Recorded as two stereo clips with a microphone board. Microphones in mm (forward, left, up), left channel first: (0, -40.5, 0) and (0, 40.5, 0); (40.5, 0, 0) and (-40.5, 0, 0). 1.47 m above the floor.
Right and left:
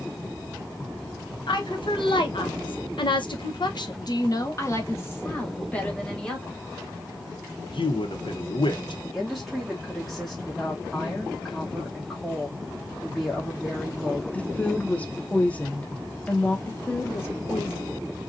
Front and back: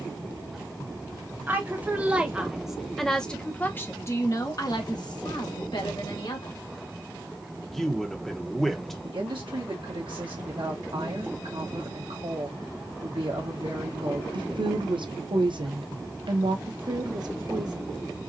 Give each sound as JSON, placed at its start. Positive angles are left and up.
{"t": 1.5, "sound": "a woman speaking", "azimuth_deg": -115, "distance_m": 2.0}
{"t": 7.7, "sound": "a man speaking", "azimuth_deg": -85, "distance_m": 1.4}
{"t": 9.0, "sound": "a woman speaking", "azimuth_deg": 180, "distance_m": 2.5}
{"t": 14.3, "sound": "a woman speaking", "azimuth_deg": -165, "distance_m": 0.9}
{"t": 16.7, "sound": "a woman speaking", "azimuth_deg": -150, "distance_m": 1.8}